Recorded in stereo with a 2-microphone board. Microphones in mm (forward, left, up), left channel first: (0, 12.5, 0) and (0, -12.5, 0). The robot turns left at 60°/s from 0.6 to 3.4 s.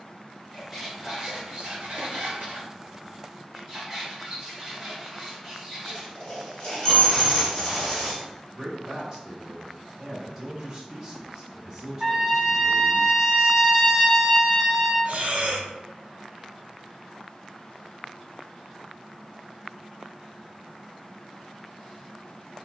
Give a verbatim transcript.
Great bats, they were, and a dangerous species that the Centaurs didn't really need.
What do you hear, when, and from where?
0.5 s a squeak: 5° left, 1.5 m; by 6.0 s 160° right, 1.5 m
5.9 s a dropped coin: 25° left (ahead or behind), 1.9 m
8.6 s a man speaking: 10° right (ahead or behind), 1.1 m
12.0 s a trumpet: 5° right (ahead or behind), 0.6 m
15.1 s breathing: 60° right (ahead or behind), 0.6 m